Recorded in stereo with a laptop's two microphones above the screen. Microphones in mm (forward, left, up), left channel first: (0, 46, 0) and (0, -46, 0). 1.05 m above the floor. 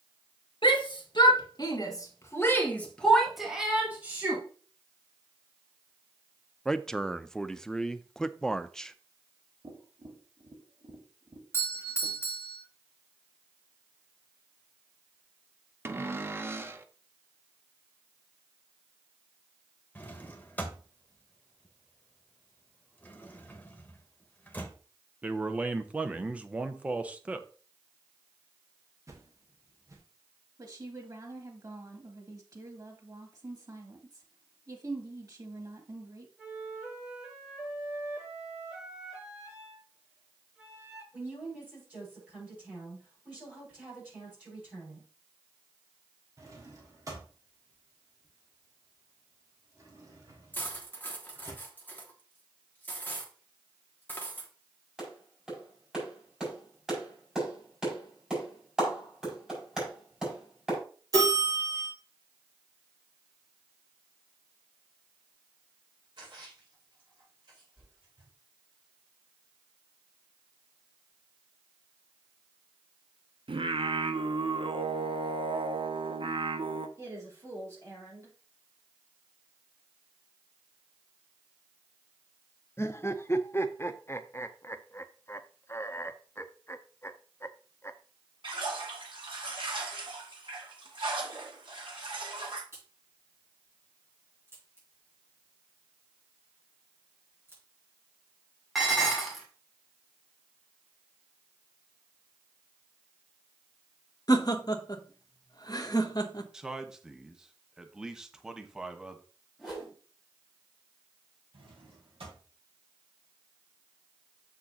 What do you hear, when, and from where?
0.6 s a shout: 60° left (ahead or behind), 1.7 m; by 4.4 s 25° right (ahead or behind), 1.5 m
6.7 s a man speaking: 5° left (ahead or behind), 0.5 m
9.6 s tapping: 60° right (ahead or behind), 1.8 m
11.5 s a doorbell: 25° left (ahead or behind), 1.0 m
15.8 s a cupboard door: 25° right (ahead or behind), 0.7 m
19.9 s a drawer: 20° left (ahead or behind), 0.9 m
25.2 s a man speaking: 15° right (ahead or behind), 0.6 m
29.1 s a whoosh: 35° right (ahead or behind), 1.3 m
30.6 s a woman speaking: 40° right (ahead or behind), 2 m
36.4 s a flute: 10° right (ahead or behind), 4.5 m
41.1 s a woman speaking: 15° right (ahead or behind), 6 m
46.4 s a drawer: 35° right (ahead or behind), 1.5 m
50.5 s cutlery clinking: 20° left (ahead or behind), 1.1 m
55.0 s a clap: 10° right (ahead or behind), 5 m
61.1 s a bell: 40° right (ahead or behind), 4 m
66.2 s a splash: 60° right (ahead or behind), 3.5 m
67.8 s a whoosh: 5° right (ahead or behind), 5 m
73.5 s singing: 70° right (ahead or behind), 0.7 m
77.0 s a woman speaking: 35° right (ahead or behind), 3.5 m
82.8 s laughter: 25° left (ahead or behind), 0.6 m
88.4 s a splash: 65° right (ahead or behind), 2 m
92.7 s a crack: 25° right (ahead or behind), 4.5 m
98.8 s dishes clattering: centre (ahead or behind), 1.9 m
104.3 s laughter: 45° left (ahead or behind), 1.0 m
106.5 s a man speaking: 5° right (ahead or behind), 1.1 m
109.6 s a whoosh: centre (ahead or behind), 4.5 m
111.5 s a drawer: 70° right (ahead or behind), 2.5 m